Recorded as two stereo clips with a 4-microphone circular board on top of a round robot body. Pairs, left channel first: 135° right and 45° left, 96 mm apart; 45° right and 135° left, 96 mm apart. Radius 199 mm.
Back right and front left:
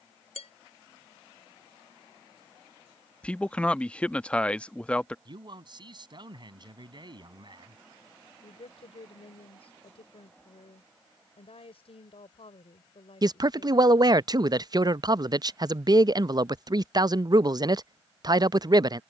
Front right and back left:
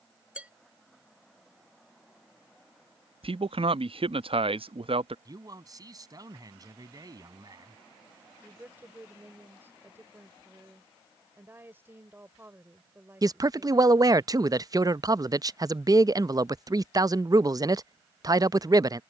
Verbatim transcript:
People cannot be hypnotized without their... You won't see Stonehenge every day, young man. You disobeyed the minions, a different career, and I esteemed all poverty for life. He is perfectly well aware, too, that Fyodor Pavlovich has a big envelope with three thousand rubles in it, tied up with ribbon and...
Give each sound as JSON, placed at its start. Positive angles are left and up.
{"t": 0.4, "sound": "dishes clattering", "azimuth_deg": -145}
{"t": 3.2, "sound": "a man speaking", "azimuth_deg": 145}
{"t": 5.2, "sound": "a man speaking", "azimuth_deg": 85}
{"t": 8.4, "sound": "a woman speaking", "azimuth_deg": -155}
{"t": 13.2, "sound": "a man speaking", "azimuth_deg": 90}